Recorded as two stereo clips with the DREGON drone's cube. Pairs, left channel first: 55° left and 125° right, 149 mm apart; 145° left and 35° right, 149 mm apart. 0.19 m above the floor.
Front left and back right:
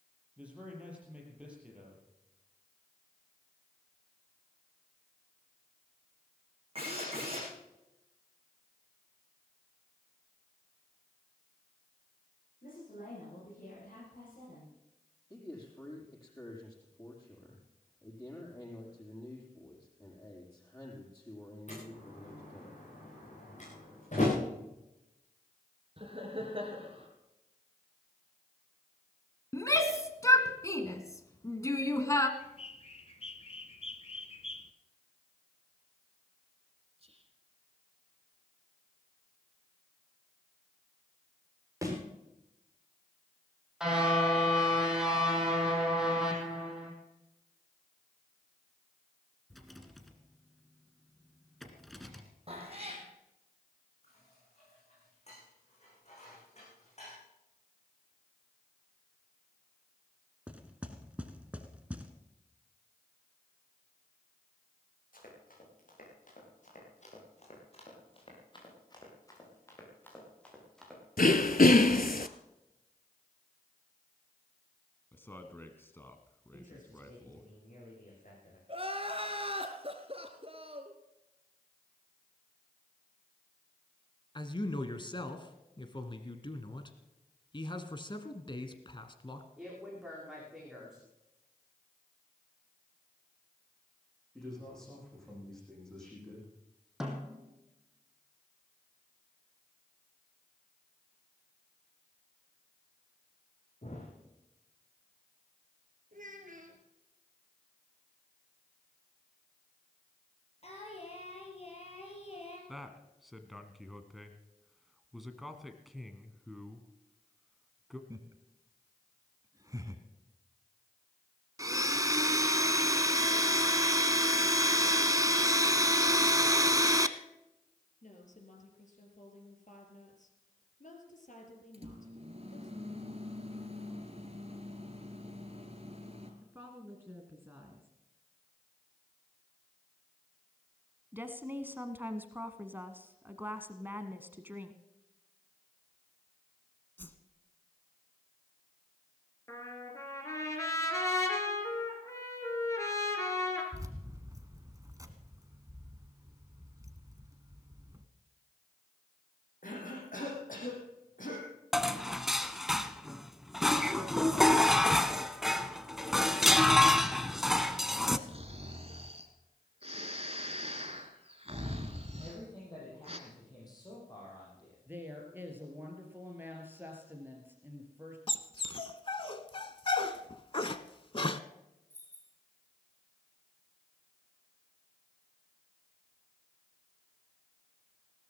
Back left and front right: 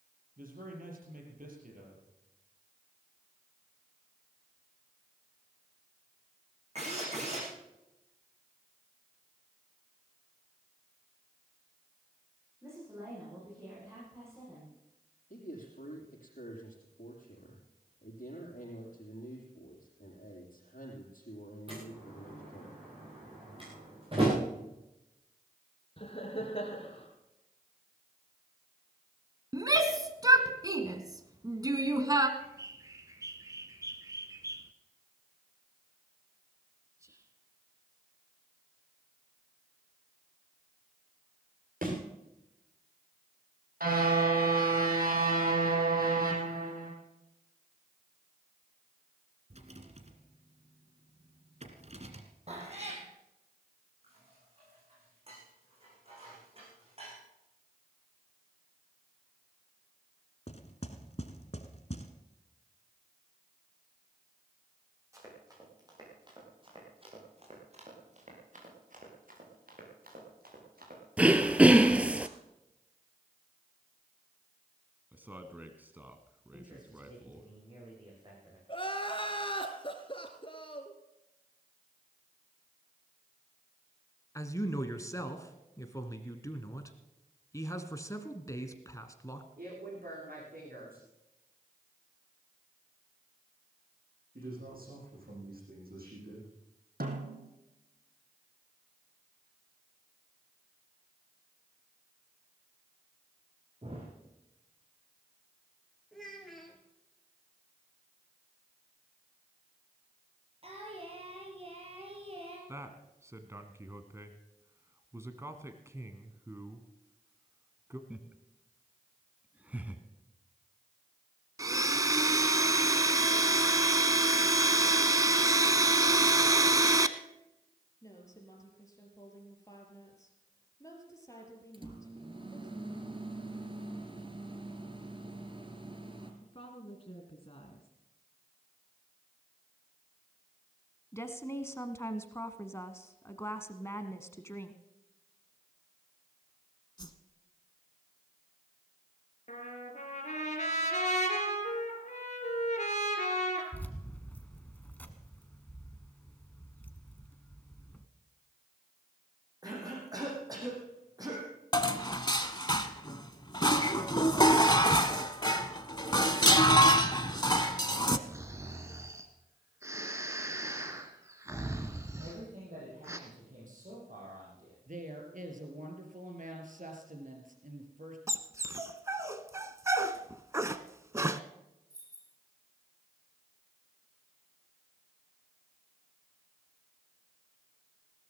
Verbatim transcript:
It is very nice to make a biscuit of. Missus Delano will be here at half past seven. He gives free excursions to poor children, a dinner amulet to the newsboys, and aids hundreds who are in need of education. Mister Penis, do you have... I saw Drake stop, raise his rifle. Nearly the effect of it. As you know yourself, if only you do know it, he has for several days past locked. It would burn my fingers. He does not suffer from these things as she did. That, said Don Quixote, was a Gothic king who... Go- No, said Monte Cristo, folding the five notes. Most decidedly not. Father lifted up his eyes. Destiny sometimes proffers us a glass of madness to drink. There is a wonderful amount of sustenance in the first...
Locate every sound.
0.4 s a man speaking: 45° right, 5 m
6.8 s a drill: 75° right, 6 m
12.6 s a woman speaking: 40° left, 9.5 m
15.3 s a man speaking: 120° left, 6 m
21.7 s a door slam: 20° left, 10 m
26.0 s laughter: 170° right, 2 m
29.5 s a shout: 5° left, 1.3 m
32.4 s a bird: 25° left, 1.0 m
37.0 s whispering: 100° right, 1.7 m
41.8 s a thud: 55° right, 7.5 m
43.8 s a car horn: 40° right, 3 m
49.5 s a rattle: 35° right, 1.7 m
52.5 s a cat meowing: 75° right, 3 m
54.0 s dishes clattering: 15° left, 7.5 m
60.5 s knocking: 155° left, 1.4 m
65.1 s running footsteps: 35° left, 8.5 m; by 71.0 s 35° right, 7 m
71.2 s throat clearing: 45° left, 0.8 m
75.1 s a man speaking: 15° left, 1.1 m
76.5 s a man speaking: 25° left, 9 m
78.7 s crying: 165° right, 1.4 m
84.3 s a man speaking: 90° left, 1.5 m
89.6 s a woman speaking: 40° right, 9 m
94.3 s a man speaking: 30° right, 9.5 m
97.0 s a snare drum: 40° right, 2.5 m
103.8 s a thud: 15° left, 4 m
106.1 s a child speaking: 125° right, 2.0 m
110.6 s singing: 10° left, 4.5 m
112.7 s a man speaking: 35° right, 1.4 m
118.1 s laughter: 100° right, 1.3 m
121.6 s a blender: 80° right, 0.6 m
128.0 s a woman speaking: 80° left, 3.5 m
131.7 s a microwave: 85° right, 1.8 m
136.4 s a woman speaking: 170° left, 1.8 m
141.1 s a woman speaking: 175° right, 1.0 m
147.0 s a whoosh: 120° left, 0.9 m
149.5 s a trumpet: 120° left, 3 m
153.7 s keys jangling: 150° right, 1.1 m
159.6 s a cough: 30° left, 6 m
161.7 s dishes clattering: 150° left, 0.7 m
168.3 s snoring: 100° right, 1.5 m
172.2 s a man speaking: 10° right, 6 m
174.9 s a woman speaking: 50° right, 3 m
178.3 s a dog barking: 25° left, 0.6 m
181.9 s keys jangling: 20° right, 4 m